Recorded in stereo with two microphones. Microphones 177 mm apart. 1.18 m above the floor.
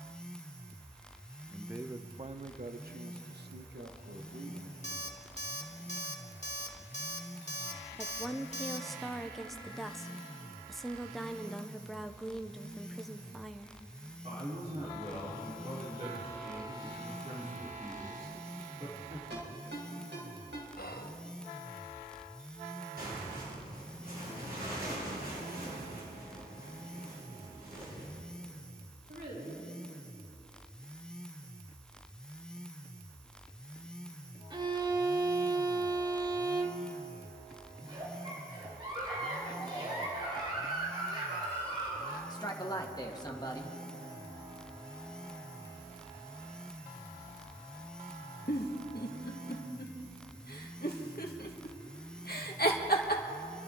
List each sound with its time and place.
1.5 s a man speaking: centre (ahead or behind), 0.7 m; by 4.7 s 75° right (ahead or behind), 1.6 m
4.8 s an alarm clock: 40° left (ahead or behind), 1.0 m
8.0 s a woman speaking: centre (ahead or behind), 0.6 m
14.2 s a man speaking: 35° right (ahead or behind), 3.5 m
19.3 s a ringtone: 85° right, 4 m
20.8 s whispering: 60° left (ahead or behind), 1.3 m
23.0 s tearing paper: 60° right (ahead or behind), 7.5 m
29.1 s a woman speaking: 75° right (ahead or behind), 7 m
34.5 s a violin: 25° right (ahead or behind), 1.1 m
37.8 s a giggle: 25° right (ahead or behind), 4 m
42.3 s a man speaking: 20° left (ahead or behind), 1.4 m
48.5 s a giggle: 60° left (ahead or behind), 1.5 m